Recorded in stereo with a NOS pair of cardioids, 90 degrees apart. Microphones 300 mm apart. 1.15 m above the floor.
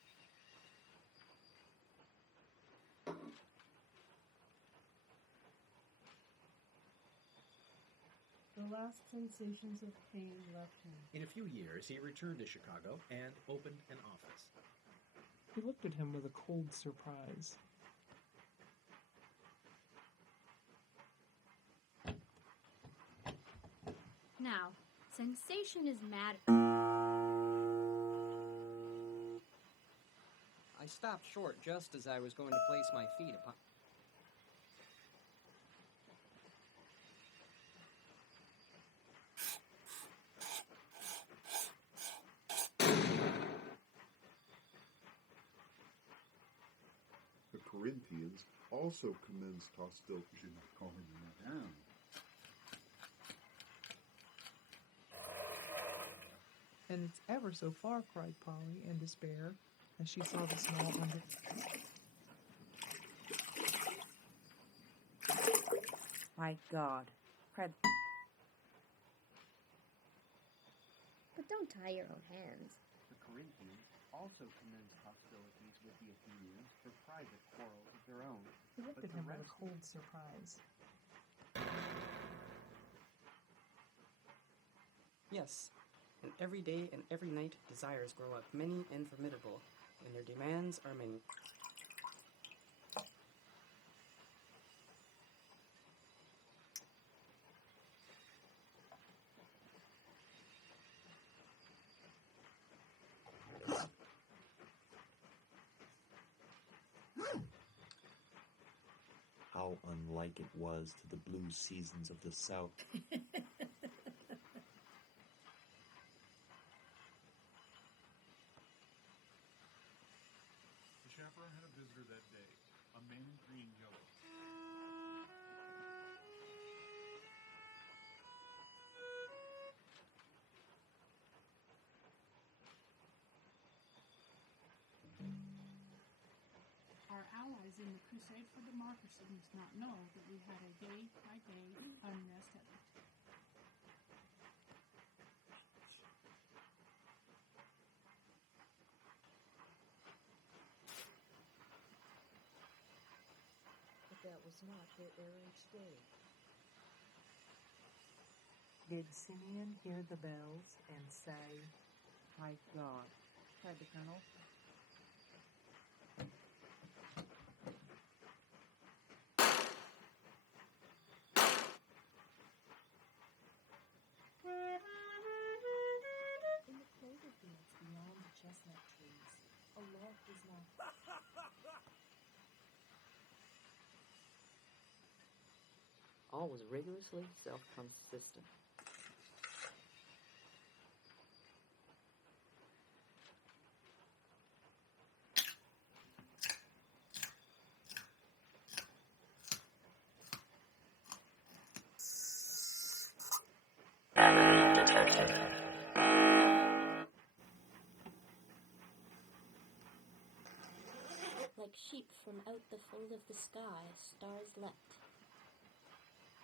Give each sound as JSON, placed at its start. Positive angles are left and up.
{"t": 3.1, "sound": "dishes clattering", "azimuth_deg": -5, "distance_m": 0.7}
{"t": 8.6, "sound": "a woman speaking", "azimuth_deg": -10, "distance_m": 1.2}
{"t": 11.1, "sound": "a man speaking", "azimuth_deg": -40, "distance_m": 0.7}
{"t": 15.6, "sound": "a woman speaking", "azimuth_deg": 25, "distance_m": 0.5}
{"t": 22.0, "sound": "a thud", "azimuth_deg": 0, "distance_m": 1.3}
{"t": 24.4, "sound": "a woman speaking", "azimuth_deg": 50, "distance_m": 0.7}
{"t": 26.5, "sound": "a guitar", "azimuth_deg": -10, "distance_m": 0.6}
{"t": 30.7, "sound": "a man speaking", "azimuth_deg": 70, "distance_m": 0.6}
{"t": 32.5, "sound": "a guitar", "azimuth_deg": 35, "distance_m": 0.9}
{"t": 39.4, "sound": "writing", "azimuth_deg": -65, "distance_m": 0.6}
{"t": 42.8, "sound": "an explosion", "azimuth_deg": 40, "distance_m": 0.5}
{"t": 47.5, "sound": "a man speaking", "azimuth_deg": -30, "distance_m": 0.7}
{"t": 50.3, "sound": "a man speaking", "azimuth_deg": -30, "distance_m": 1.0}
{"t": 52.1, "sound": "crumpling", "azimuth_deg": 60, "distance_m": 1.2}
{"t": 55.1, "sound": "a sliding door", "azimuth_deg": -5, "distance_m": 1.1}
{"t": 56.9, "sound": "a woman speaking", "azimuth_deg": 70, "distance_m": 0.6}
{"t": 60.2, "sound": "a splash", "azimuth_deg": 25, "distance_m": 0.6}
{"t": 66.4, "sound": "a woman speaking", "azimuth_deg": -5, "distance_m": 0.7}
{"t": 67.8, "sound": "a guitar", "azimuth_deg": 40, "distance_m": 1.0}
{"t": 71.4, "sound": "a woman speaking", "azimuth_deg": -30, "distance_m": 0.5}
{"t": 73.1, "sound": "a man speaking", "azimuth_deg": -5, "distance_m": 1.2}
{"t": 78.8, "sound": "a woman speaking", "azimuth_deg": -10, "distance_m": 1.2}
{"t": 81.5, "sound": "an explosion", "azimuth_deg": -40, "distance_m": 0.8}
{"t": 85.3, "sound": "a man speaking", "azimuth_deg": -65, "distance_m": 0.7}
{"t": 91.3, "sound": "dripping", "azimuth_deg": 25, "distance_m": 0.9}
{"t": 96.8, "sound": "a clink", "azimuth_deg": 15, "distance_m": 0.6}
{"t": 103.3, "sound": "a zipper", "azimuth_deg": 10, "distance_m": 0.6}
{"t": 109.5, "sound": "a man speaking", "azimuth_deg": 25, "distance_m": 0.9}
{"t": 112.8, "sound": "a giggle", "azimuth_deg": -25, "distance_m": 0.7}
{"t": 121.0, "sound": "a man speaking", "azimuth_deg": 70, "distance_m": 1.3}
{"t": 124.2, "sound": "a violin", "azimuth_deg": -10, "distance_m": 0.7}
{"t": 135.0, "sound": "a ringtone", "azimuth_deg": 10, "distance_m": 0.6}
{"t": 137.1, "sound": "a woman speaking", "azimuth_deg": 50, "distance_m": 1.2}
{"t": 141.8, "sound": "whispering", "azimuth_deg": 5, "distance_m": 0.7}
{"t": 145.5, "sound": "whispering", "azimuth_deg": -10, "distance_m": 1.2}
{"t": 150.9, "sound": "tearing paper", "azimuth_deg": 65, "distance_m": 0.8}
{"t": 154.1, "sound": "a woman speaking", "azimuth_deg": -10, "distance_m": 1.1}
{"t": 158.9, "sound": "a woman speaking", "azimuth_deg": 10, "distance_m": 0.9}
{"t": 162.4, "sound": "a woman speaking", "azimuth_deg": -60, "distance_m": 0.5}
{"t": 166.2, "sound": "a thud", "azimuth_deg": 65, "distance_m": 1.2}
{"t": 169.4, "sound": "a gunshot", "azimuth_deg": 55, "distance_m": 0.5}
{"t": 174.4, "sound": "a flute", "azimuth_deg": -20, "distance_m": 1.1}
{"t": 176.7, "sound": "a woman speaking", "azimuth_deg": 15, "distance_m": 1.0}
{"t": 180.8, "sound": "laughter", "azimuth_deg": 10, "distance_m": 1.0}
{"t": 186.3, "sound": "a man speaking", "azimuth_deg": 5, "distance_m": 1.0}
{"t": 188.8, "sound": "tearing paper", "azimuth_deg": 70, "distance_m": 1.3}
{"t": 195.4, "sound": "chewing", "azimuth_deg": 70, "distance_m": 1.4}
{"t": 202.0, "sound": "a camera shutter", "azimuth_deg": -10, "distance_m": 1.1}
{"t": 204.2, "sound": "an alarm", "azimuth_deg": -5, "distance_m": 1.3}
{"t": 207.4, "sound": "a zipper", "azimuth_deg": -25, "distance_m": 0.7}
{"t": 211.6, "sound": "a woman speaking", "azimuth_deg": -15, "distance_m": 1.0}